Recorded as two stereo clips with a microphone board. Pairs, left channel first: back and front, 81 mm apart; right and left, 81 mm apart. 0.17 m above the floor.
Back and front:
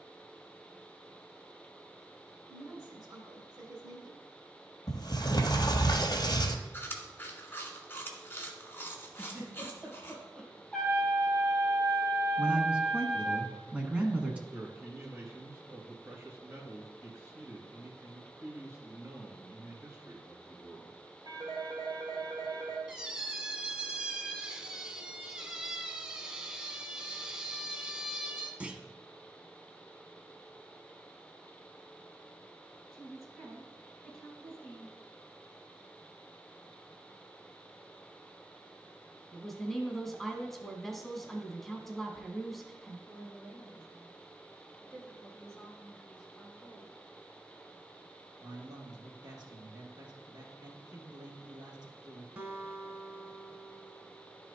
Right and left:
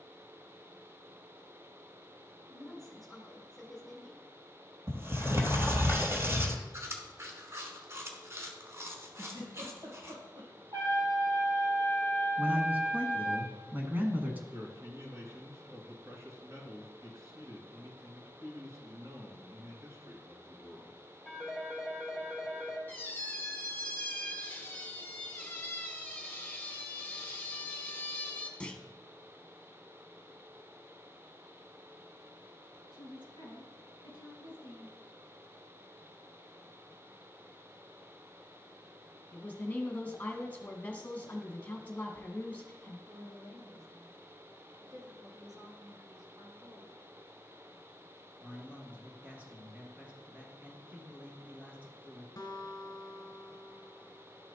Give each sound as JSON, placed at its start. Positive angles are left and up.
{"t": 2.5, "sound": "a woman speaking", "azimuth_deg": -5, "distance_m": 2.5}
{"t": 4.9, "sound": "a sliding door", "azimuth_deg": 150, "distance_m": 0.9}
{"t": 6.7, "sound": "chewing", "azimuth_deg": 130, "distance_m": 1.3}
{"t": 9.2, "sound": "a giggle", "azimuth_deg": 90, "distance_m": 3.0}
{"t": 10.7, "sound": "a trumpet", "azimuth_deg": 90, "distance_m": 3.5}
{"t": 12.4, "sound": "a man speaking", "azimuth_deg": 55, "distance_m": 1.1}
{"t": 14.5, "sound": "a man speaking", "azimuth_deg": 45, "distance_m": 2.5}
{"t": 21.2, "sound": "a phone ringing", "azimuth_deg": 5, "distance_m": 2.5}
{"t": 22.9, "sound": "a squeak", "azimuth_deg": -65, "distance_m": 1.0}
{"t": 28.6, "sound": "a clunk", "azimuth_deg": -45, "distance_m": 0.6}
{"t": 32.9, "sound": "a woman speaking", "azimuth_deg": 90, "distance_m": 4.0}
{"t": 39.3, "sound": "a woman speaking", "azimuth_deg": -95, "distance_m": 1.0}
{"t": 43.1, "sound": "a woman speaking", "azimuth_deg": 95, "distance_m": 2.5}
{"t": 48.4, "sound": "a man speaking", "azimuth_deg": 20, "distance_m": 2.5}
{"t": 52.4, "sound": "a guitar", "azimuth_deg": -60, "distance_m": 0.8}